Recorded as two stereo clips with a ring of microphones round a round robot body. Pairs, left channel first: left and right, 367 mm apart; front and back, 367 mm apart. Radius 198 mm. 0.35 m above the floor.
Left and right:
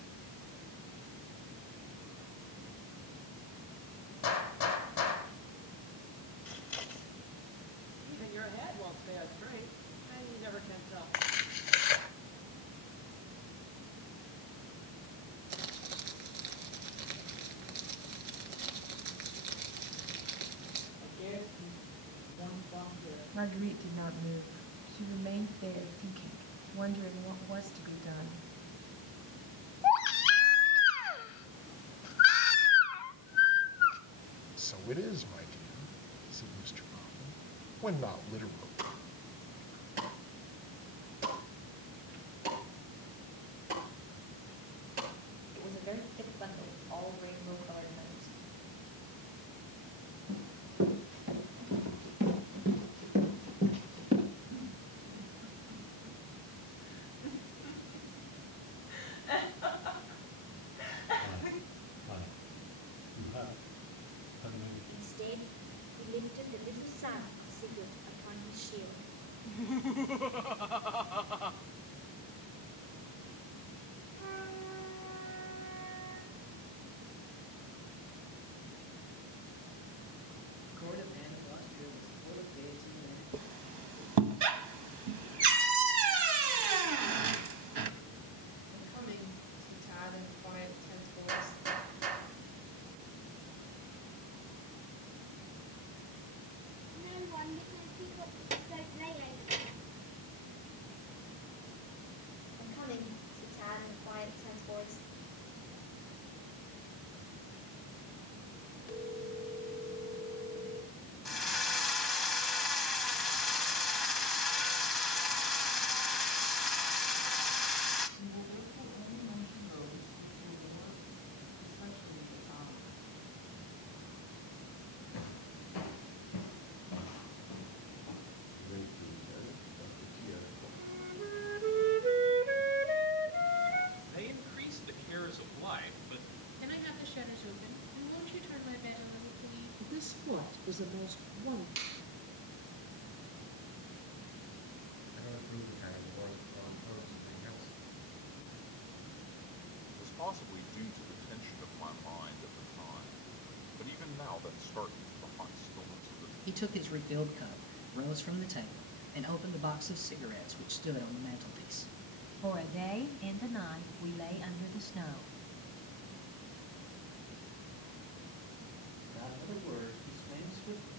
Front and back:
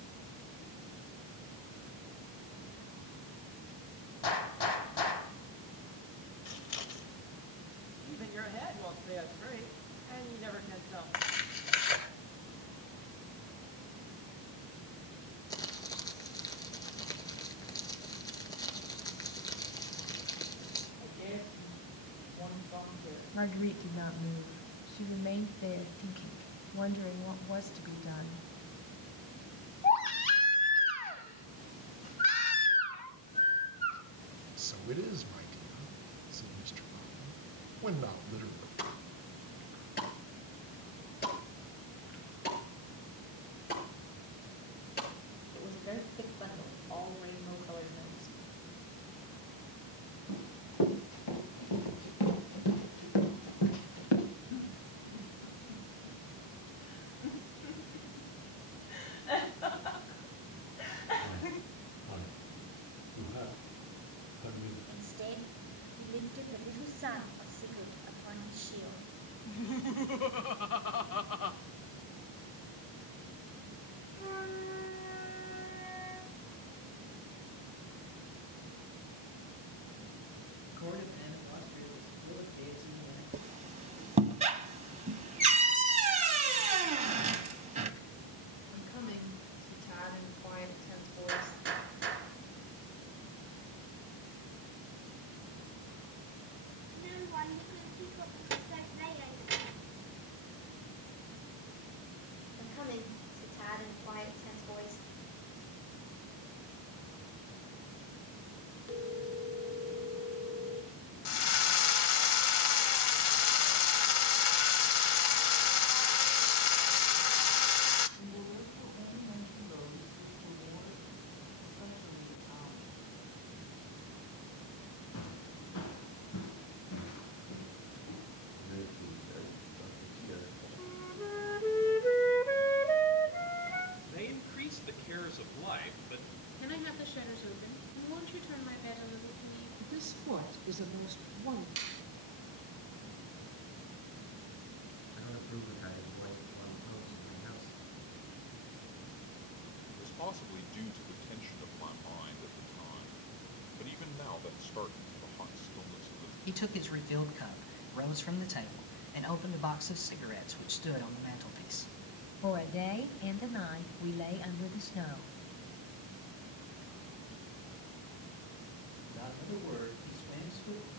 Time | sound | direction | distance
4.2 | a gunshot | 35° left | 5.5 m
6.5 | scissors | 5° left | 1.8 m
8.1 | a man speaking | 85° right | 4 m
11.1 | tearing paper | 50° left | 1.9 m
15.5 | crumpling | 80° right | 1.5 m
21.0 | a woman speaking | 15° left | 7 m
23.3 | a woman speaking | 40° right | 2 m
29.8 | a baby crying | 70° left | 1.1 m
34.6 | a man speaking | 175° left | 1.3 m
38.8 | a pop | 65° right | 8.5 m
45.5 | a woman speaking | 80° right | 9 m
50.3 | running footsteps | 35° right | 8 m
54.5 | a giggle | 25° left | 8 m
61.2 | a man speaking | 35° left | 7 m
64.9 | a woman speaking | 120° right | 6 m
69.5 | laughter | straight ahead | 1.6 m
74.1 | a flute | 65° right | 2.5 m
80.7 | a man speaking | straight ahead | 5.5 m
83.3 | a squeak | 110° right | 1.6 m
88.7 | a woman speaking | 20° left | 9.5 m
91.3 | a gunshot | 120° right | 2.0 m
96.9 | a child speaking | 145° right | 0.9 m
102.6 | a woman speaking | 20° left | 7 m
108.9 | a phone ringing | 20° left | 2.5 m
111.2 | a drill | straight ahead | 0.9 m
118.2 | a woman speaking | 45° left | 3 m
125.1 | footsteps | 50° left | 6 m
128.6 | a man speaking | 20° left | 4.5 m
130.8 | a flute | 75° right | 1.5 m
134.1 | a man speaking | 65° right | 3.5 m
136.6 | a woman speaking | 50° right | 4.5 m
139.8 | a woman speaking | 140° right | 5 m
141.8 | a finger snap | 125° right | 1.0 m
145.2 | a man speaking | 50° left | 6 m
150.0 | a man speaking | 20° left | 0.8 m
156.5 | a man speaking | 20° right | 2 m
162.4 | a woman speaking | straight ahead | 1.9 m
169.1 | a man speaking | 5° right | 10 m